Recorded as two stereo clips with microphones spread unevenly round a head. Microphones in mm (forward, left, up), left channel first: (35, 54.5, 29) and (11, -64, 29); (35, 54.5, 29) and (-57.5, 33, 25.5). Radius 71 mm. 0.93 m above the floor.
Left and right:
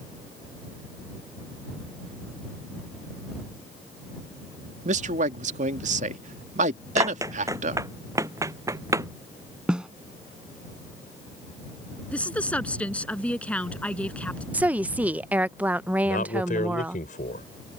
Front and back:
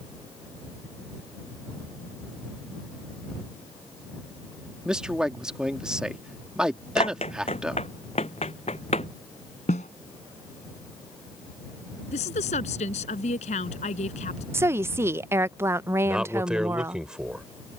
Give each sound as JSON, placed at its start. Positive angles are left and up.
{"t": 4.8, "sound": "a man speaking", "azimuth_deg": -85}
{"t": 7.0, "sound": "running footsteps", "azimuth_deg": -35}
{"t": 9.7, "sound": "a snare drum", "azimuth_deg": -20}
{"t": 12.1, "sound": "a woman speaking", "azimuth_deg": 0}
{"t": 14.5, "sound": "a woman speaking", "azimuth_deg": -165}
{"t": 16.1, "sound": "a man speaking", "azimuth_deg": 110}